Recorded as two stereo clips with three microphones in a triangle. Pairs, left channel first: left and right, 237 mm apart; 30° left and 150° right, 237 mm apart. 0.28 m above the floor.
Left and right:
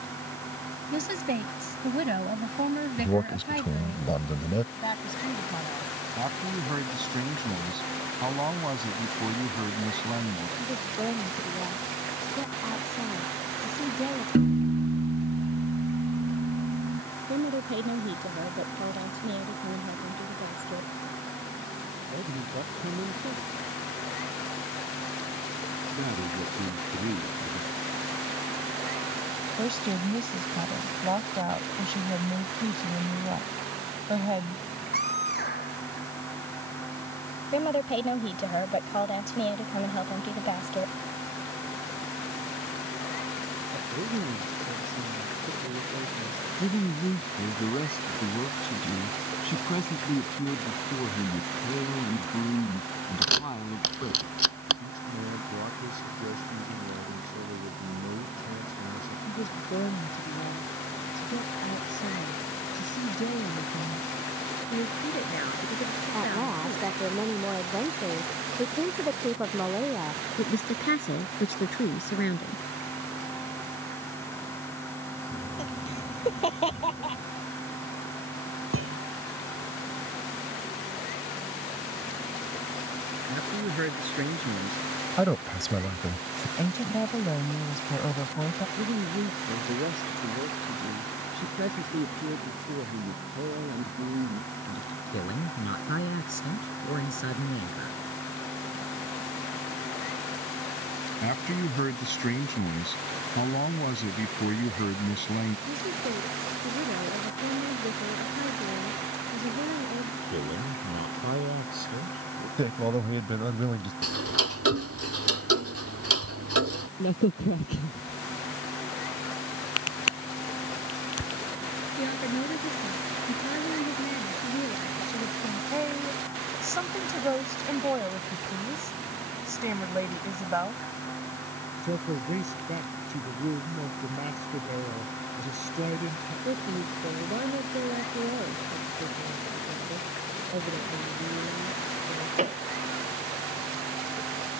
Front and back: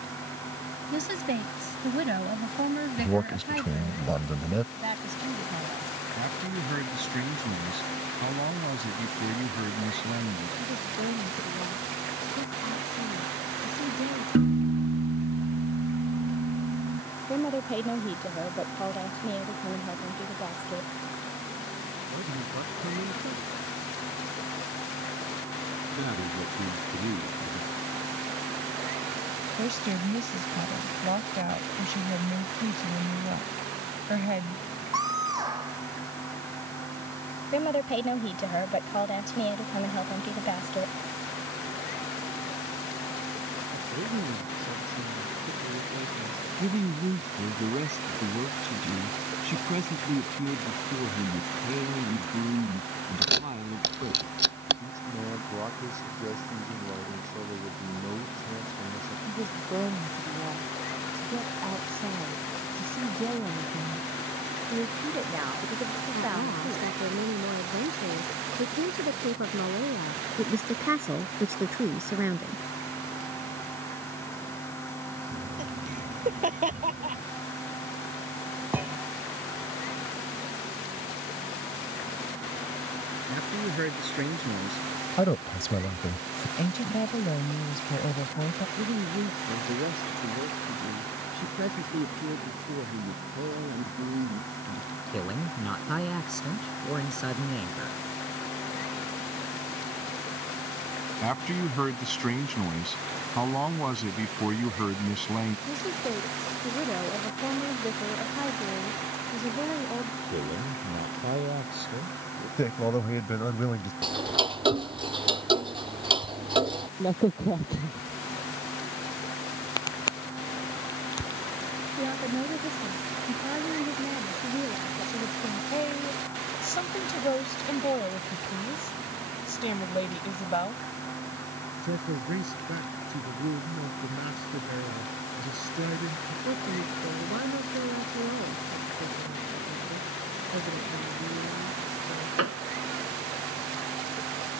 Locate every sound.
0.9 s a woman speaking: 125° right
3.0 s a man speaking: 125° left
4.8 s a woman speaking: 155° left
6.2 s a man speaking: 160° right
10.6 s a woman speaking: 170° right
14.3 s a piano: 135° right
17.3 s a woman speaking: 55° right
22.1 s a man speaking: 140° right
26.0 s a man speaking: 130° right
29.6 s a woman speaking: 150° right
34.9 s a scream: 135° left
37.5 s a woman speaking: 55° left
43.7 s a man speaking: 135° right
46.6 s a woman speaking: 155° left
53.2 s a camera shutter: 105° right
54.8 s a man speaking: 70° right
59.3 s a woman speaking: 130° left
64.7 s a woman speaking: 130° left
66.1 s a woman speaking: 170° right
70.4 s a woman speaking: 130° left
75.3 s laughter: 155° left
78.7 s a thud: 65° right
83.3 s a man speaking: 115° right
85.2 s a man speaking: straight ahead
86.6 s a woman speaking: 20° left
88.8 s a woman speaking: 125° right
95.1 s a man speaking: 120° left
101.2 s a man speaking: 120° left
105.7 s a woman speaking: 60° right
110.2 s a man speaking: 110° right
112.6 s a man speaking: 35° right
114.0 s ticking: 80° right
117.0 s a crack: 105° left
122.0 s a woman speaking: 135° left
125.7 s a woman speaking: 20° right
131.8 s a man speaking: 150° right
136.4 s a woman speaking: 140° right
142.4 s a gunshot: 150° right